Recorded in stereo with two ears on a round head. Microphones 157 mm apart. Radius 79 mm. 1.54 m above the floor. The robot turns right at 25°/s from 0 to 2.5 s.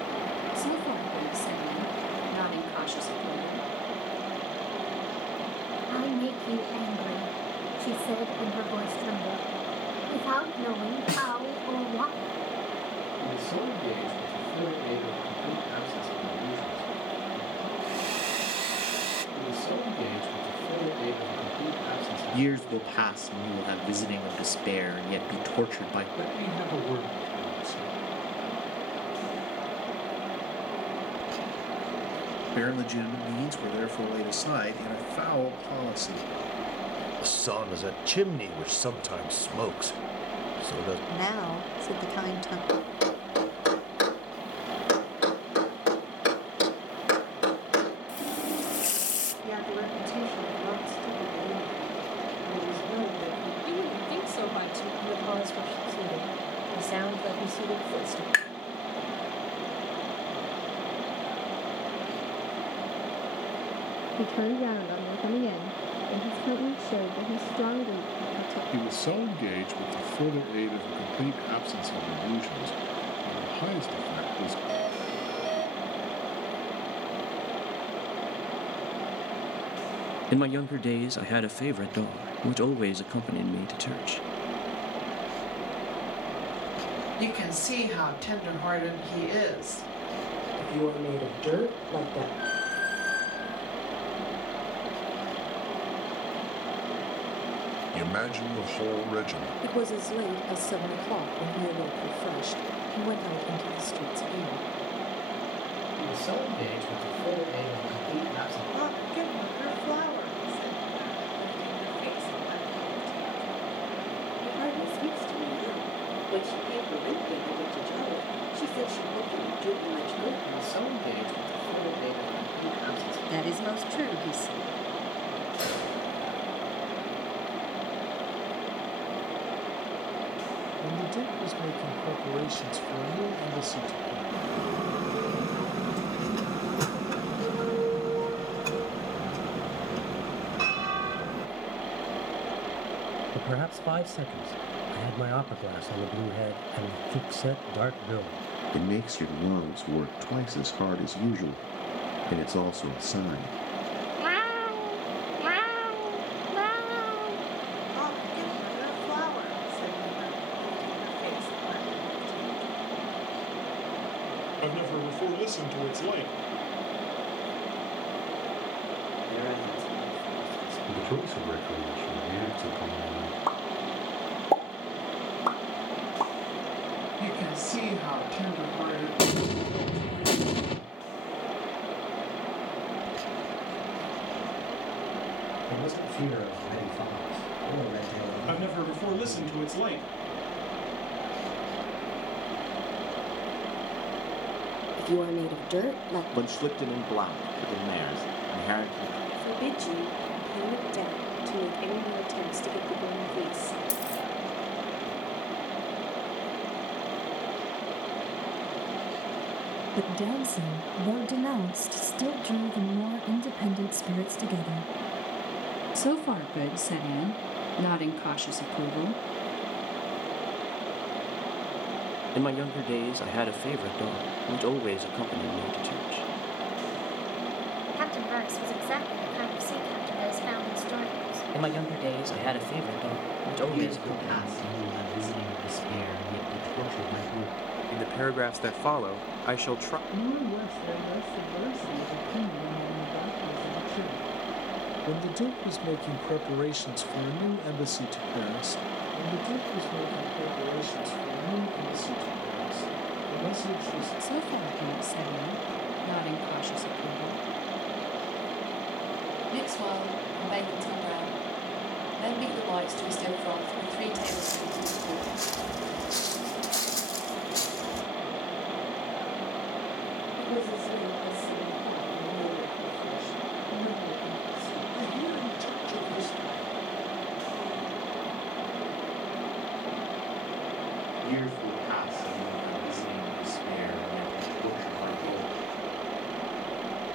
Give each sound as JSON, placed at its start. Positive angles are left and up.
{"t": 0.6, "sound": "a woman speaking", "azimuth_deg": 40, "distance_m": 3.0}
{"t": 5.9, "sound": "a woman speaking", "side_deg": 10, "distance_m": 1.4}
{"t": 11.1, "sound": "a snare drum", "side_deg": 50, "distance_m": 9.0}
{"t": 13.2, "sound": "a man speaking", "side_deg": 65, "distance_m": 8.0}
{"t": 17.8, "sound": "a hair dryer", "side_deg": -30, "distance_m": 0.8}
{"t": 19.4, "sound": "a man speaking", "side_deg": 55, "distance_m": 7.0}
{"t": 22.3, "sound": "a man speaking", "side_deg": 50, "distance_m": 1.0}
{"t": 26.2, "sound": "a man speaking", "side_deg": 15, "distance_m": 2.5}
{"t": 32.5, "sound": "a man speaking", "side_deg": 60, "distance_m": 1.3}
{"t": 37.2, "sound": "a man speaking", "side_deg": -10, "distance_m": 0.7}
{"t": 41.1, "sound": "a woman speaking", "side_deg": 20, "distance_m": 0.8}
{"t": 42.7, "sound": "a thud", "side_deg": 80, "distance_m": 7.5}
{"t": 48.1, "sound": "a running tap", "side_deg": 45, "distance_m": 1.0}
{"t": 49.4, "sound": "a woman speaking", "side_deg": -10, "distance_m": 3.0}
{"t": 53.6, "sound": "a woman speaking", "side_deg": 30, "distance_m": 1.9}
{"t": 55.0, "sound": "a woman speaking", "side_deg": -5, "distance_m": 1.5}
{"t": 58.3, "sound": "tapping", "side_deg": 80, "distance_m": 0.7}
{"t": 64.2, "sound": "a woman speaking", "side_deg": 35, "distance_m": 0.6}
{"t": 68.7, "sound": "a man speaking", "side_deg": 55, "distance_m": 1.0}
{"t": 74.7, "sound": "a doorbell", "side_deg": 5, "distance_m": 3.5}
{"t": 80.3, "sound": "a man speaking", "side_deg": 60, "distance_m": 0.6}
{"t": 87.2, "sound": "a woman speaking", "side_deg": 65, "distance_m": 9.0}
{"t": 90.6, "sound": "a woman speaking", "side_deg": 5, "distance_m": 3.0}
{"t": 92.4, "sound": "a squeak", "side_deg": -15, "distance_m": 5.5}
{"t": 97.9, "sound": "a man speaking", "side_deg": -5, "distance_m": 1.0}
{"t": 99.6, "sound": "a woman speaking", "side_deg": 25, "distance_m": 1.1}
{"t": 106.0, "sound": "a man speaking", "side_deg": 5, "distance_m": 6.0}
{"t": 108.7, "sound": "a woman speaking", "side_deg": 40, "distance_m": 4.0}
{"t": 114.4, "sound": "a woman speaking", "side_deg": 45, "distance_m": 10.0}
{"t": 120.5, "sound": "a man speaking", "side_deg": 80, "distance_m": 7.5}
{"t": 123.3, "sound": "a woman speaking", "side_deg": -5, "distance_m": 1.2}
{"t": 125.6, "sound": "a gunshot", "side_deg": 80, "distance_m": 4.5}
{"t": 130.8, "sound": "a man speaking", "side_deg": -25, "distance_m": 1.0}
{"t": 134.3, "sound": "a bell", "side_deg": -20, "distance_m": 1.0}
{"t": 143.3, "sound": "a man speaking", "side_deg": -65, "distance_m": 0.5}
{"t": 148.7, "sound": "a man speaking", "side_deg": 75, "distance_m": 0.6}
{"t": 154.2, "sound": "a cat meowing", "side_deg": -5, "distance_m": 0.7}
{"t": 157.9, "sound": "a woman speaking", "side_deg": 20, "distance_m": 3.0}
{"t": 164.6, "sound": "a man speaking", "side_deg": 45, "distance_m": 3.0}
{"t": 169.3, "sound": "a man speaking", "side_deg": 40, "distance_m": 2.5}
{"t": 170.9, "sound": "a man speaking", "side_deg": -10, "distance_m": 3.5}
{"t": 173.5, "sound": "a pop", "side_deg": 15, "distance_m": 2.5}
{"t": 177.2, "sound": "a woman speaking", "side_deg": -5, "distance_m": 7.0}
{"t": 179.2, "sound": "an explosion", "side_deg": 30, "distance_m": 1.2}
{"t": 185.7, "sound": "a man speaking", "side_deg": 25, "distance_m": 7.5}
{"t": 188.5, "sound": "a man speaking", "side_deg": 50, "distance_m": 8.0}
{"t": 195.0, "sound": "a woman speaking", "side_deg": 25, "distance_m": 1.3}
{"t": 196.3, "sound": "a man speaking", "side_deg": 25, "distance_m": 0.9}
{"t": 199.3, "sound": "a woman speaking", "side_deg": 40, "distance_m": 2.5}
{"t": 203.9, "sound": "a dropped coin", "side_deg": 65, "distance_m": 4.0}
{"t": 210.0, "sound": "a woman speaking", "side_deg": -10, "distance_m": 1.1}
{"t": 215.9, "sound": "a woman speaking", "side_deg": 45, "distance_m": 0.9}
{"t": 222.3, "sound": "a man speaking", "side_deg": 10, "distance_m": 0.8}
{"t": 228.0, "sound": "a woman speaking", "side_deg": -10, "distance_m": 1.7}
{"t": 231.5, "sound": "a man speaking", "side_deg": 5, "distance_m": 1.3}
{"t": 233.7, "sound": "a man speaking", "side_deg": 50, "distance_m": 10.0}
{"t": 237.9, "sound": "a man speaking", "side_deg": 15, "distance_m": 0.5}
{"t": 240.1, "sound": "a woman speaking", "side_deg": 55, "distance_m": 2.5}
{"t": 245.1, "sound": "a man speaking", "side_deg": 70, "distance_m": 1.0}
{"t": 249.1, "sound": "a man speaking", "side_deg": -10, "distance_m": 6.5}
{"t": 254.2, "sound": "a woman speaking", "side_deg": 50, "distance_m": 1.0}
{"t": 259.5, "sound": "a woman speaking", "side_deg": -5, "distance_m": 4.5}
{"t": 264.2, "sound": "footsteps", "side_deg": 20, "distance_m": 3.0}
{"t": 270.4, "sound": "a woman speaking", "side_deg": 90, "distance_m": 4.0}
{"t": 274.9, "sound": "a man speaking", "side_deg": 65, "distance_m": 7.0}
{"t": 281.2, "sound": "a man speaking", "side_deg": 75, "distance_m": 4.5}